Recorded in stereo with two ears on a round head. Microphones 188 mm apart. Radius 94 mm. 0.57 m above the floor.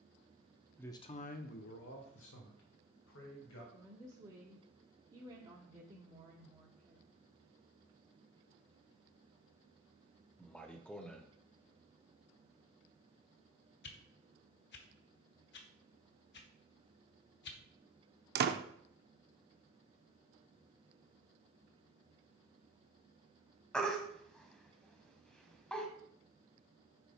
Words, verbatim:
It is time we were off the summit. Pray God. On his way, he went on getting more and more drunk. Maricona.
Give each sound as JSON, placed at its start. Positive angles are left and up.
{"t": 0.8, "sound": "a man speaking", "side_deg": 5, "distance_m": 0.6}
{"t": 3.7, "sound": "a woman speaking", "side_deg": -25, "distance_m": 1.4}
{"t": 10.4, "sound": "a man speaking", "side_deg": 5, "distance_m": 0.7}
{"t": 13.8, "sound": "a whoosh", "side_deg": 55, "distance_m": 0.8}
{"t": 18.4, "sound": "a door slam", "side_deg": -50, "distance_m": 0.6}
{"t": 23.7, "sound": "a baby crying", "side_deg": 5, "distance_m": 1.0}